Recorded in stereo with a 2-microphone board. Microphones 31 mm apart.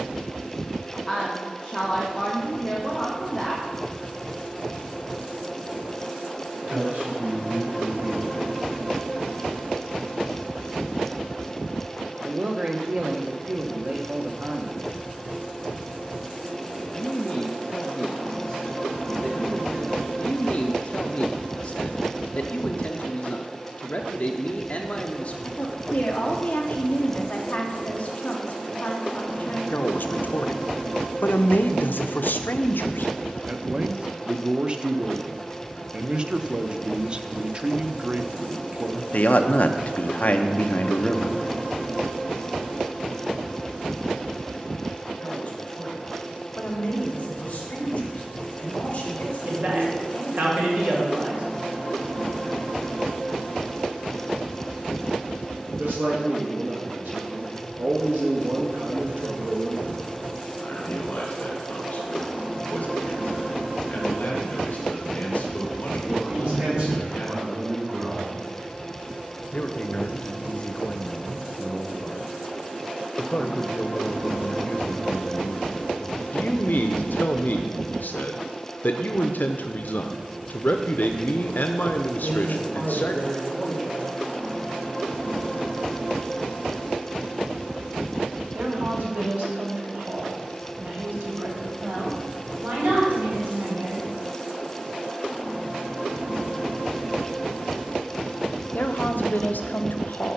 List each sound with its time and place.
1.1 s a woman speaking: 5° left (ahead or behind), 1.3 m
6.7 s a man speaking: 65° right (ahead or behind), 3.5 m
12.2 s a man speaking: 40° right (ahead or behind), 0.7 m
16.9 s a man speaking: 15° left (ahead or behind), 0.8 m
20.2 s a man speaking: 40° left (ahead or behind), 0.6 m
25.4 s a woman speaking: 40° left (ahead or behind), 1.0 m
29.7 s a man speaking: 75° left (ahead or behind), 0.6 m
33.5 s a man speaking: 30° right (ahead or behind), 0.6 m
39.1 s a man speaking: 45° left (ahead or behind), 0.7 m
45.2 s a man speaking: 40° left (ahead or behind), 3 m
49.5 s a man speaking: 50° right (ahead or behind), 3 m
55.8 s a man speaking: 75° right (ahead or behind), 2 m
60.6 s a man speaking: 45° left (ahead or behind), 1.6 m
66.3 s a man speaking: 60° right (ahead or behind), 4.5 m
69.5 s a man speaking: 35° left (ahead or behind), 0.6 m
76.3 s a man speaking: 65° left (ahead or behind), 0.6 m
82.2 s a man speaking: 20° right (ahead or behind), 2.5 m
88.5 s a woman speaking: 80° right, 2.5 m
91.8 s a woman speaking: 80° right, 3.5 m
98.7 s a woman speaking: 65° left (ahead or behind), 0.7 m